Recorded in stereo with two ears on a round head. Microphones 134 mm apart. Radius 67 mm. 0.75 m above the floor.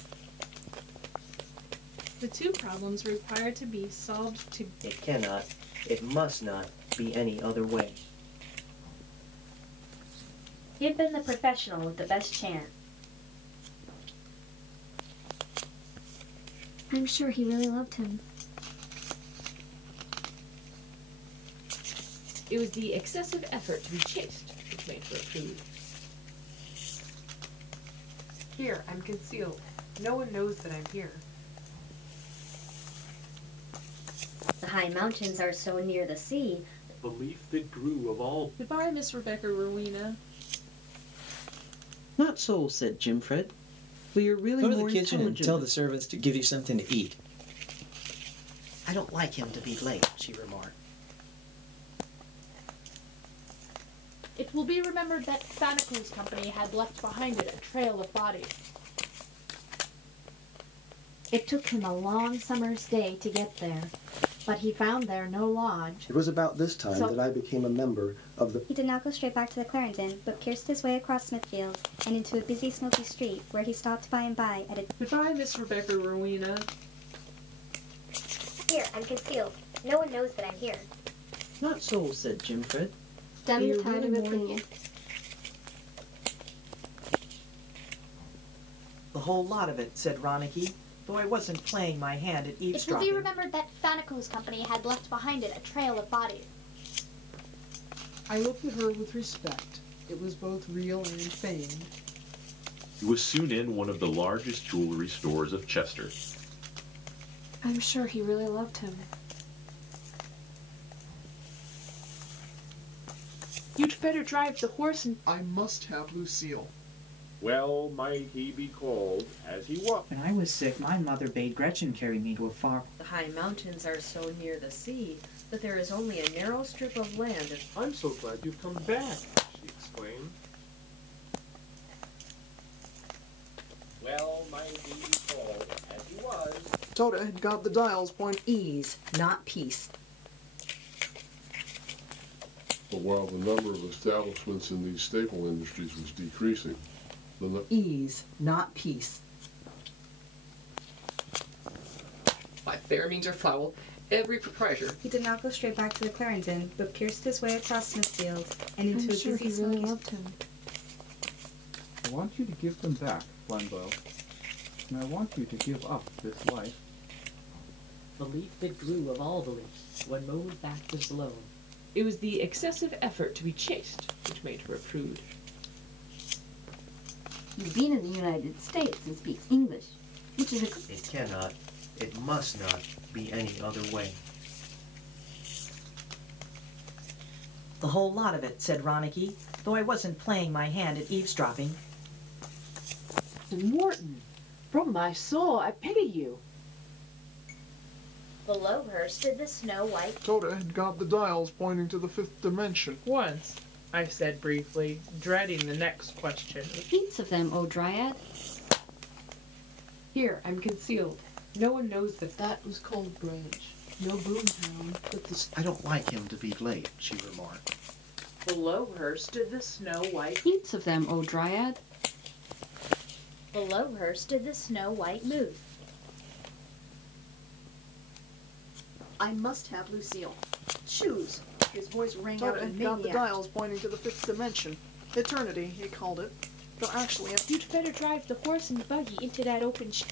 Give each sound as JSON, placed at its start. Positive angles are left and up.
{"t": 2.2, "sound": "a woman speaking", "side_deg": -50, "distance_m": 0.7}
{"t": 4.8, "sound": "a man speaking", "side_deg": -15, "distance_m": 1.5}
{"t": 10.8, "sound": "a woman speaking", "side_deg": 0, "distance_m": 1.8}
{"t": 16.9, "sound": "a woman speaking", "side_deg": 65, "distance_m": 1.1}
{"t": 22.5, "sound": "a woman speaking", "side_deg": -45, "distance_m": 0.6}
{"t": 28.6, "sound": "a woman speaking", "side_deg": 15, "distance_m": 1.1}
{"t": 34.6, "sound": "a woman speaking", "side_deg": -10, "distance_m": 1.2}
{"t": 37.0, "sound": "a man speaking", "side_deg": 10, "distance_m": 1.8}
{"t": 38.6, "sound": "a woman speaking", "side_deg": -30, "distance_m": 0.6}
{"t": 42.2, "sound": "a woman speaking", "side_deg": 40, "distance_m": 0.5}
{"t": 44.6, "sound": "a man speaking", "side_deg": -35, "distance_m": 0.5}
{"t": 48.9, "sound": "a man speaking", "side_deg": 50, "distance_m": 0.7}
{"t": 54.4, "sound": "a woman speaking", "side_deg": 35, "distance_m": 0.6}
{"t": 61.3, "sound": "a woman speaking", "side_deg": -5, "distance_m": 0.8}
{"t": 66.1, "sound": "a man speaking", "side_deg": 20, "distance_m": 0.7}
{"t": 68.7, "sound": "a woman speaking", "side_deg": 30, "distance_m": 0.6}
{"t": 75.0, "sound": "a woman speaking", "side_deg": -20, "distance_m": 1.2}
{"t": 78.7, "sound": "a woman speaking", "side_deg": -5, "distance_m": 1.8}
{"t": 81.6, "sound": "a woman speaking", "side_deg": -35, "distance_m": 0.8}
{"t": 83.5, "sound": "a woman speaking", "side_deg": 25, "distance_m": 1.4}
{"t": 89.1, "sound": "a man speaking", "side_deg": -15, "distance_m": 0.9}
{"t": 92.7, "sound": "a woman speaking", "side_deg": 25, "distance_m": 0.7}
{"t": 98.3, "sound": "a woman speaking", "side_deg": 0, "distance_m": 0.9}
{"t": 103.0, "sound": "a man speaking", "side_deg": 5, "distance_m": 0.7}
{"t": 107.6, "sound": "a woman speaking", "side_deg": 20, "distance_m": 1.0}
{"t": 113.8, "sound": "a woman speaking", "side_deg": 5, "distance_m": 0.7}
{"t": 115.3, "sound": "a woman speaking", "side_deg": -60, "distance_m": 1.3}
{"t": 117.4, "sound": "a man speaking", "side_deg": 15, "distance_m": 0.6}
{"t": 120.1, "sound": "a man speaking", "side_deg": -50, "distance_m": 1.0}
{"t": 123.0, "sound": "a woman speaking", "side_deg": 50, "distance_m": 1.2}
{"t": 127.8, "sound": "a man speaking", "side_deg": 0, "distance_m": 1.1}
{"t": 134.0, "sound": "a man speaking", "side_deg": 35, "distance_m": 1.3}
{"t": 137.0, "sound": "a woman speaking", "side_deg": 25, "distance_m": 0.6}
{"t": 138.5, "sound": "a woman speaking", "side_deg": 55, "distance_m": 0.6}
{"t": 142.9, "sound": "a man speaking", "side_deg": -40, "distance_m": 0.9}
{"t": 147.7, "sound": "a woman speaking", "side_deg": 15, "distance_m": 1.1}
{"t": 152.7, "sound": "a man speaking", "side_deg": -50, "distance_m": 1.3}
{"t": 155.0, "sound": "a woman speaking", "side_deg": 40, "distance_m": 0.9}
{"t": 158.9, "sound": "a woman speaking", "side_deg": -25, "distance_m": 0.7}
{"t": 162.0, "sound": "a man speaking", "side_deg": 10, "distance_m": 0.6}
{"t": 168.2, "sound": "a man speaking", "side_deg": 30, "distance_m": 0.7}
{"t": 171.9, "sound": "a woman speaking", "side_deg": -45, "distance_m": 0.5}
{"t": 177.6, "sound": "a woman speaking", "side_deg": 10, "distance_m": 1.1}
{"t": 180.9, "sound": "a man speaking", "side_deg": -5, "distance_m": 1.8}
{"t": 187.8, "sound": "a man speaking", "side_deg": 15, "distance_m": 1.0}
{"t": 193.5, "sound": "a woman speaking", "side_deg": 0, "distance_m": 1.1}
{"t": 198.5, "sound": "a woman speaking", "side_deg": 35, "distance_m": 1.5}
{"t": 200.2, "sound": "a woman speaking", "side_deg": -10, "distance_m": 0.5}
{"t": 203.1, "sound": "a woman speaking", "side_deg": -10, "distance_m": 0.8}
{"t": 206.9, "sound": "a woman speaking", "side_deg": 35, "distance_m": 0.7}
{"t": 210.2, "sound": "a woman speaking", "side_deg": -35, "distance_m": 0.8}
{"t": 212.4, "sound": "a woman speaking", "side_deg": 25, "distance_m": 1.1}
{"t": 215.6, "sound": "a man speaking", "side_deg": -10, "distance_m": 0.6}
{"t": 218.5, "sound": "a woman speaking", "side_deg": 10, "distance_m": 1.7}
{"t": 220.4, "sound": "a woman speaking", "side_deg": 25, "distance_m": 0.6}
{"t": 223.5, "sound": "a woman speaking", "side_deg": 35, "distance_m": 0.6}
{"t": 229.2, "sound": "a woman speaking", "side_deg": 10, "distance_m": 1.4}
{"t": 232.4, "sound": "a woman speaking", "side_deg": 5, "distance_m": 0.6}
{"t": 237.5, "sound": "a woman speaking", "side_deg": 35, "distance_m": 0.7}